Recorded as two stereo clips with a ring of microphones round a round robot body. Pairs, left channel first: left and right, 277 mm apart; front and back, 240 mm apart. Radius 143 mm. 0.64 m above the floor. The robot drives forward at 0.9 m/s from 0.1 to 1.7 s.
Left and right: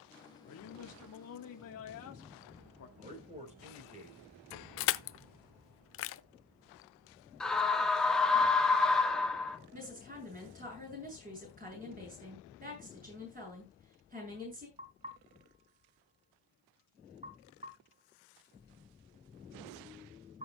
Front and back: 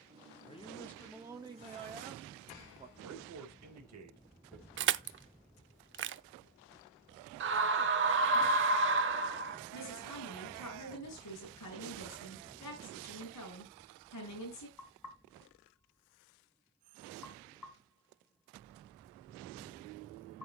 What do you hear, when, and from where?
0.5 s a man speaking: 60° left, 1.3 m; by 2.9 s 120° left, 1.3 m
3.0 s a man speaking: 155° right, 4.5 m
4.8 s crushing: 135° left, 0.7 m
7.4 s a scream: 175° left, 1.5 m
9.7 s a woman speaking: 30° right, 8.5 m
14.8 s knocking: 20° right, 3.5 m